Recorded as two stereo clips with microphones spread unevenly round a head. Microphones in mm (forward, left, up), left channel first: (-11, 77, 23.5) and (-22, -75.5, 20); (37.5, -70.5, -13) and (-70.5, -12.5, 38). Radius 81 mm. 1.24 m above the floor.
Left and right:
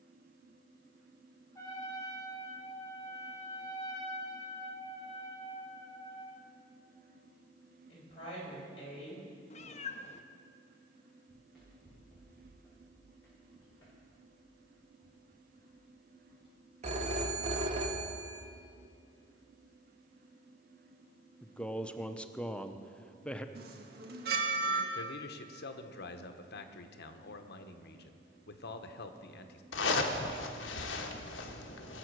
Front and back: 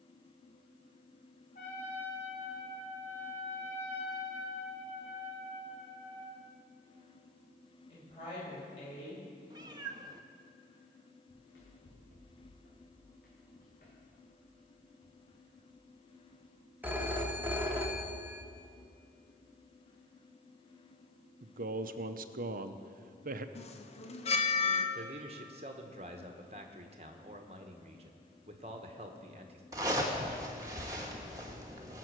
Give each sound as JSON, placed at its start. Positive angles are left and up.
{"t": 1.6, "sound": "a trumpet", "azimuth_deg": 15, "distance_m": 3.0}
{"t": 7.9, "sound": "a woman speaking", "azimuth_deg": 30, "distance_m": 5.5}
{"t": 9.5, "sound": "a cat meowing", "azimuth_deg": 120, "distance_m": 0.7}
{"t": 11.3, "sound": "running footsteps", "azimuth_deg": -10, "distance_m": 5.0}
{"t": 16.8, "sound": "a phone ringing", "azimuth_deg": -140, "distance_m": 1.4}
{"t": 21.4, "sound": "a man speaking", "azimuth_deg": 170, "distance_m": 0.8}
{"t": 23.6, "sound": "a chime", "azimuth_deg": -65, "distance_m": 1.4}
{"t": 24.9, "sound": "a man speaking", "azimuth_deg": 90, "distance_m": 1.1}
{"t": 29.7, "sound": "a zipper", "azimuth_deg": 85, "distance_m": 1.1}